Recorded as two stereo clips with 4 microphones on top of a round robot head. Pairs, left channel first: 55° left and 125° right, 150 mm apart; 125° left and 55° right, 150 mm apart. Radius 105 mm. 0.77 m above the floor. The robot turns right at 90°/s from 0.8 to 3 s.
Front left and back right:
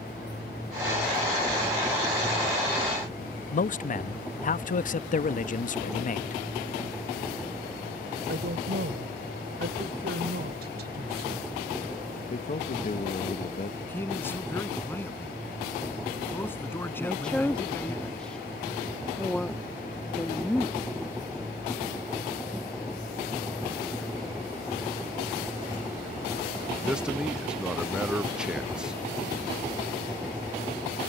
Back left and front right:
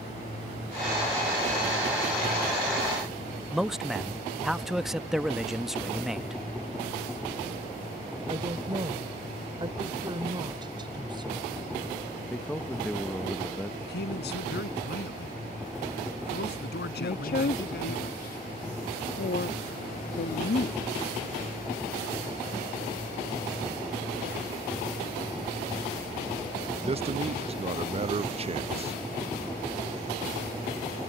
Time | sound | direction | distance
3.5 | a man speaking | 35° left | ?
8.3 | a woman speaking | 115° right | ?
12.3 | a man speaking | 45° left | ?
13.8 | a man speaking | 130° left | ?
17.0 | a woman speaking | 140° left | ?
26.9 | a man speaking | 40° right | ?